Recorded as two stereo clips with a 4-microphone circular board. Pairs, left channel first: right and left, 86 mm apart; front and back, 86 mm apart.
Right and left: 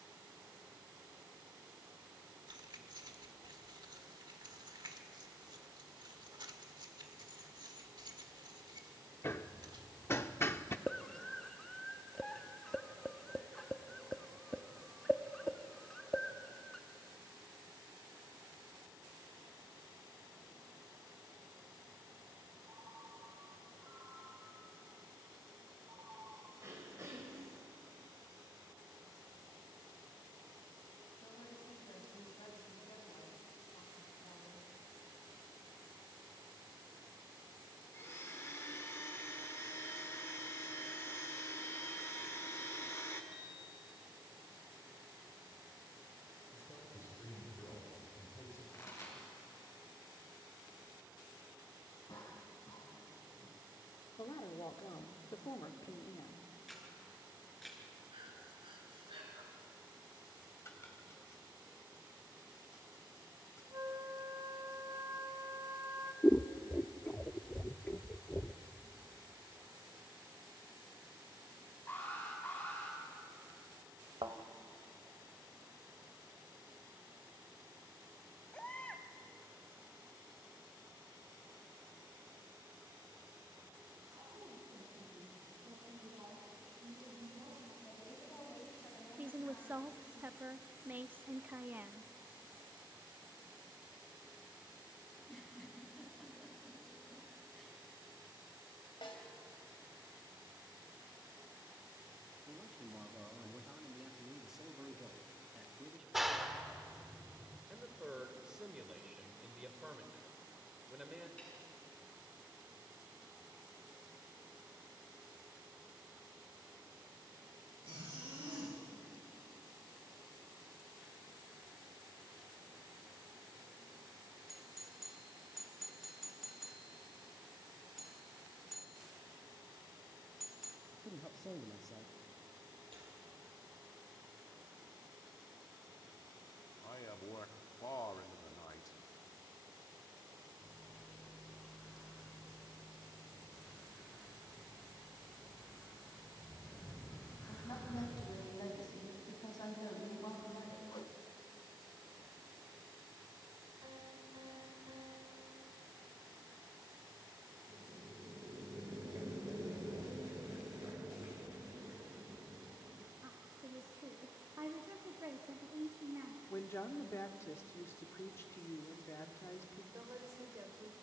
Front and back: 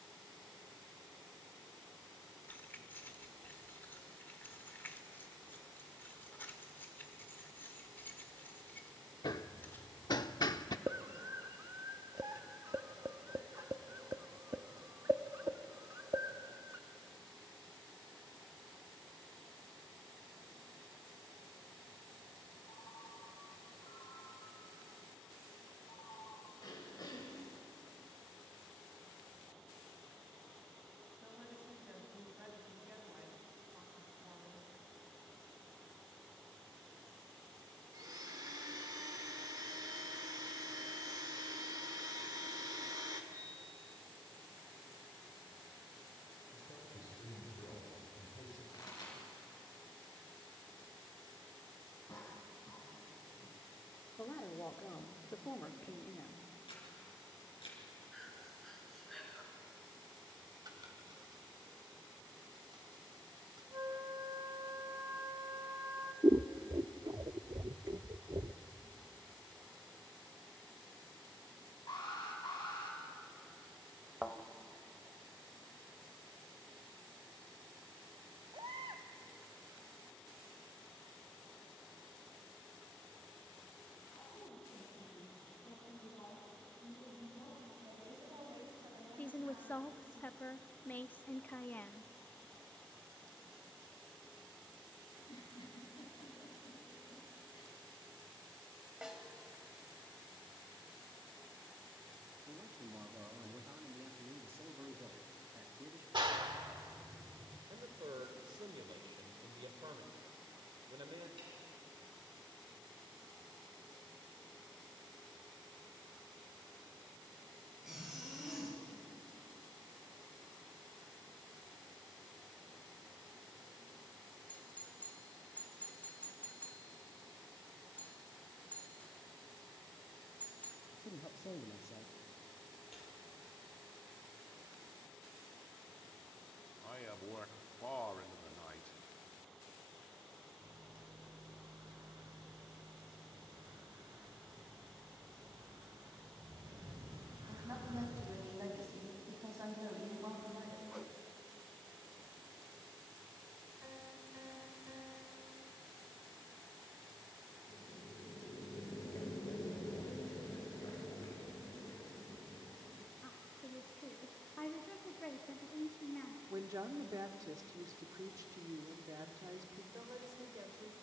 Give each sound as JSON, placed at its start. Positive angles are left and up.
{"t": 2.5, "sound": "keys jangling", "azimuth_deg": 65, "distance_m": 1.5}
{"t": 9.2, "sound": "hammering", "azimuth_deg": -30, "distance_m": 0.7}
{"t": 10.9, "sound": "a scream", "azimuth_deg": -170, "distance_m": 0.7}
{"t": 22.7, "sound": "a ringtone", "azimuth_deg": 30, "distance_m": 2.5}
{"t": 26.6, "sound": "throat clearing", "azimuth_deg": 35, "distance_m": 3.0}
{"t": 31.2, "sound": "a woman speaking", "azimuth_deg": -110, "distance_m": 5.0}
{"t": 37.9, "sound": "a blender", "azimuth_deg": -145, "distance_m": 1.7}
{"t": 43.3, "sound": "a bicycle bell", "azimuth_deg": -55, "distance_m": 6.5}
{"t": 46.5, "sound": "a man speaking", "azimuth_deg": -40, "distance_m": 8.5}
{"t": 48.7, "sound": "a pop", "azimuth_deg": -40, "distance_m": 6.5}
{"t": 52.1, "sound": "a cough", "azimuth_deg": -55, "distance_m": 4.0}
{"t": 54.2, "sound": "a woman speaking", "azimuth_deg": -60, "distance_m": 1.3}
{"t": 56.7, "sound": "a camera shutter", "azimuth_deg": 0, "distance_m": 6.0}
{"t": 58.1, "sound": "breathing", "azimuth_deg": 90, "distance_m": 4.5}
{"t": 60.6, "sound": "chopping", "azimuth_deg": -145, "distance_m": 3.5}
{"t": 63.7, "sound": "a flute", "azimuth_deg": 135, "distance_m": 1.1}
{"t": 66.2, "sound": "scissors", "azimuth_deg": -155, "distance_m": 0.6}
{"t": 71.9, "sound": "an alarm", "azimuth_deg": -25, "distance_m": 6.0}
{"t": 74.2, "sound": "a thud", "azimuth_deg": 100, "distance_m": 1.2}
{"t": 78.5, "sound": "a baby crying", "azimuth_deg": -165, "distance_m": 1.2}
{"t": 84.1, "sound": "a woman speaking", "azimuth_deg": 50, "distance_m": 7.5}
{"t": 87.8, "sound": "a woman speaking", "azimuth_deg": -150, "distance_m": 5.5}
{"t": 89.2, "sound": "a woman speaking", "azimuth_deg": 45, "distance_m": 0.6}
{"t": 95.1, "sound": "a giggle", "azimuth_deg": -5, "distance_m": 4.5}
{"t": 99.0, "sound": "a snare drum", "azimuth_deg": -95, "distance_m": 3.0}
{"t": 102.5, "sound": "a man speaking", "azimuth_deg": 170, "distance_m": 1.3}
{"t": 106.1, "sound": "a clap", "azimuth_deg": 175, "distance_m": 1.6}
{"t": 107.7, "sound": "a man speaking", "azimuth_deg": 170, "distance_m": 1.7}
{"t": 111.4, "sound": "a snare drum", "azimuth_deg": -165, "distance_m": 8.0}
{"t": 117.8, "sound": "a zipper", "azimuth_deg": 95, "distance_m": 7.5}
{"t": 124.5, "sound": "a doorbell", "azimuth_deg": 10, "distance_m": 1.0}
{"t": 130.9, "sound": "a man speaking", "azimuth_deg": -5, "distance_m": 0.7}
{"t": 132.9, "sound": "tearing paper", "azimuth_deg": 95, "distance_m": 7.0}
{"t": 136.8, "sound": "a man speaking", "azimuth_deg": -70, "distance_m": 0.9}
{"t": 140.6, "sound": "a microwave", "azimuth_deg": -155, "distance_m": 2.0}
{"t": 147.5, "sound": "a woman speaking", "azimuth_deg": -125, "distance_m": 4.5}
{"t": 150.9, "sound": "a whoosh", "azimuth_deg": -95, "distance_m": 0.8}
{"t": 153.8, "sound": "a piano", "azimuth_deg": 115, "distance_m": 3.0}
{"t": 157.7, "sound": "boiling", "azimuth_deg": 45, "distance_m": 5.5}
{"t": 163.2, "sound": "a woman speaking", "azimuth_deg": 65, "distance_m": 1.4}
{"t": 166.5, "sound": "a woman speaking", "azimuth_deg": -140, "distance_m": 1.3}
{"t": 169.9, "sound": "a woman speaking", "azimuth_deg": 140, "distance_m": 3.0}